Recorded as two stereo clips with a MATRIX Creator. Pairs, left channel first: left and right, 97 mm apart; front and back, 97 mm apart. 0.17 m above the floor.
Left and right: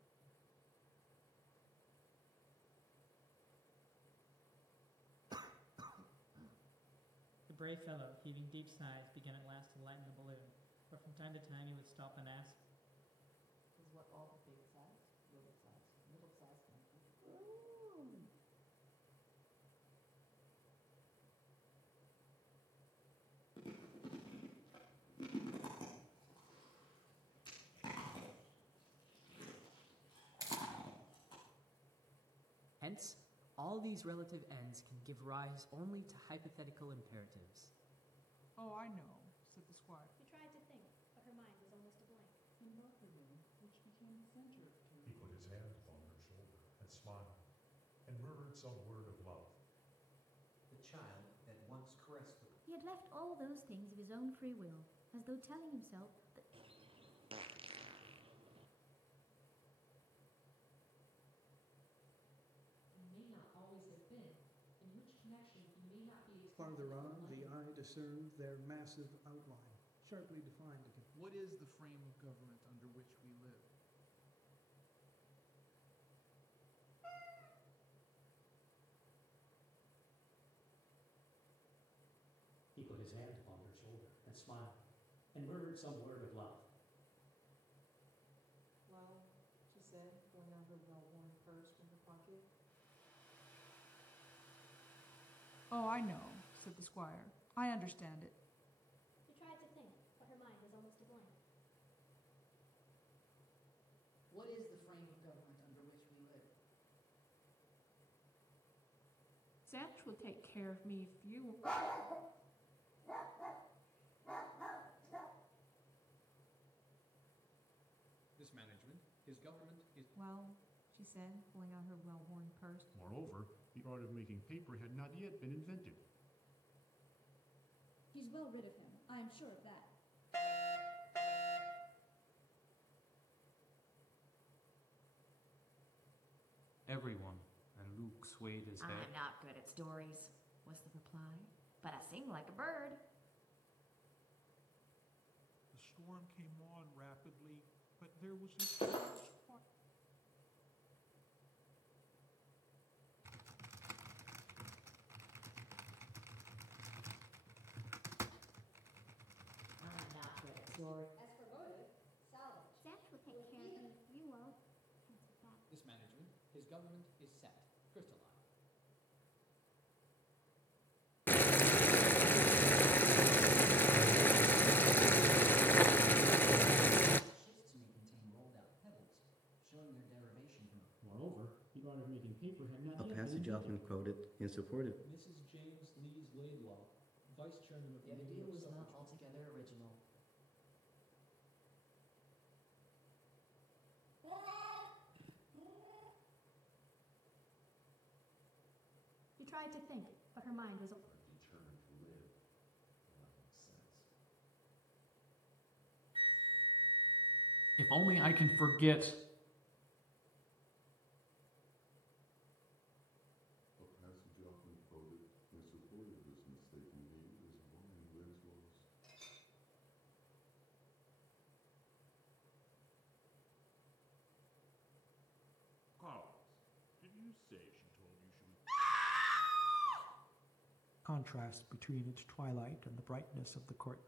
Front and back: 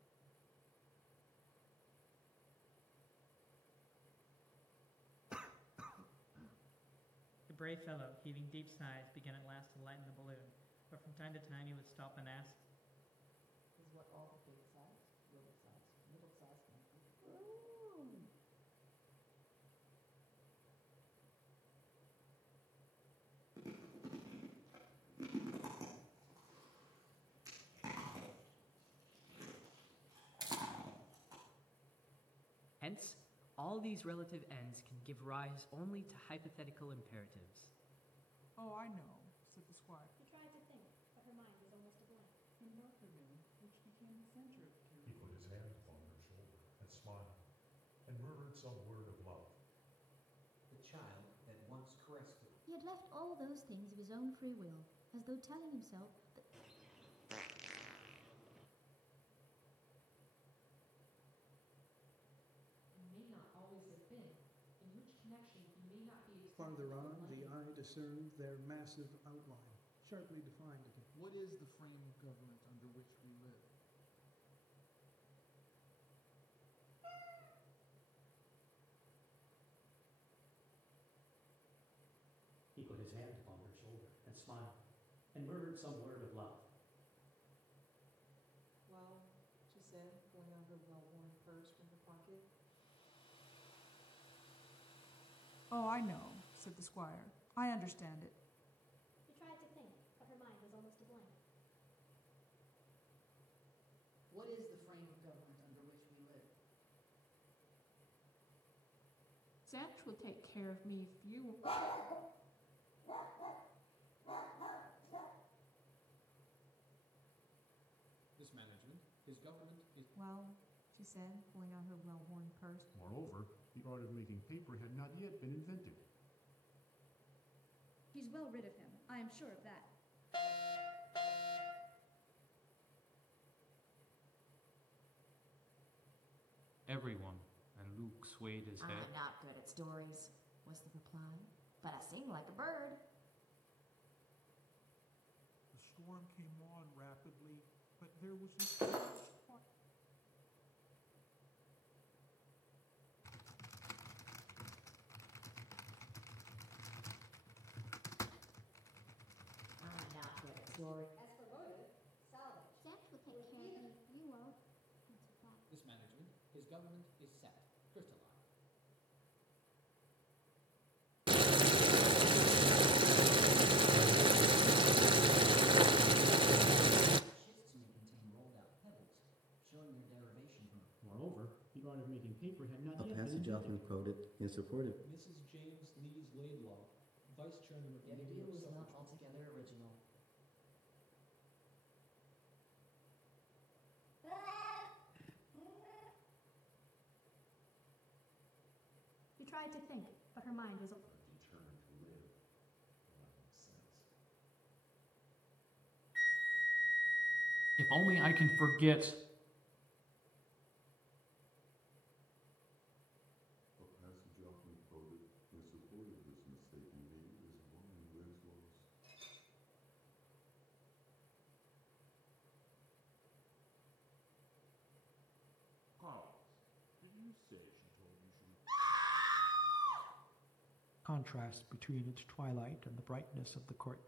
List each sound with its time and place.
5.3 s a cough: 105° right, 1.4 m
7.5 s a man speaking: 75° right, 1.9 m
13.8 s a woman speaking: 175° right, 6 m
17.2 s a cat meowing: 125° right, 3 m
23.6 s chewing: 130° left, 8.5 m
30.4 s a camera shutter: 140° right, 3.5 m
32.8 s a man speaking: 70° right, 1.3 m
38.6 s a woman speaking: 35° left, 1.2 m
40.2 s a woman speaking: 175° left, 4.5 m
42.6 s a woman speaking: 115° left, 3.5 m
45.0 s a man speaking: straight behind, 9 m
50.7 s a man speaking: 175° left, 9.5 m
52.7 s a woman speaking: 150° right, 1.6 m
56.5 s a bird: 95° right, 1.3 m
62.9 s a woman speaking: 105° left, 7 m
66.6 s a man speaking: 135° right, 2.5 m
71.1 s a man speaking: 5° right, 1.8 m
77.0 s a cat meowing: 170° left, 7.5 m
82.8 s a man speaking: 110° left, 8.5 m
88.9 s a woman speaking: 155° right, 6.5 m
92.7 s a hair dryer: 15° left, 5.5 m
95.7 s a woman speaking: 35° left, 1.1 m
99.3 s a woman speaking: 80° left, 5.5 m
104.3 s a man speaking: 130° left, 6.5 m
109.7 s a woman speaking: 35° left, 1.8 m
111.6 s a dog barking: 10° left, 3.5 m
118.4 s a man speaking: 170° right, 3.5 m
120.2 s a woman speaking: 145° right, 1.8 m
122.9 s a man speaking: 15° left, 1.8 m
128.1 s a woman speaking: 80° left, 2.5 m
130.3 s a fire alarm: 30° left, 5 m
136.9 s a man speaking: 120° left, 1.4 m
138.8 s a woman speaking: 160° right, 1.9 m
145.7 s a man speaking: 15° left, 1.5 m
148.6 s breaking glass: 115° left, 6 m
153.2 s typing on a keyboard: 40° right, 0.7 m
159.8 s a woman speaking: 130° right, 3.5 m
161.2 s a woman speaking: 75° left, 7.5 m
162.8 s a woman speaking: 30° left, 1.5 m
165.7 s a man speaking: 175° right, 4 m
171.3 s boiling: 160° left, 0.7 m
177.3 s a man speaking: 175° right, 8 m
181.0 s a man speaking: 105° right, 4 m
183.0 s a man speaking: 170° right, 2.0 m
185.0 s a man speaking: 80° left, 5.5 m
188.0 s a man speaking: 175° left, 7 m
194.2 s a cat meowing: 80° right, 1.6 m
199.4 s a woman speaking: 45° right, 2 m
201.1 s a man speaking: 130° left, 8.5 m
206.2 s a flute: 90° right, 0.6 m
207.8 s a man speaking: 130° left, 1.6 m
213.8 s a man speaking: 130° left, 5 m
219.0 s a clink: 175° left, 5 m
226.0 s a man speaking: 175° left, 1.5 m
228.7 s a scream: straight behind, 1.4 m
231.1 s a man speaking: 55° left, 1.1 m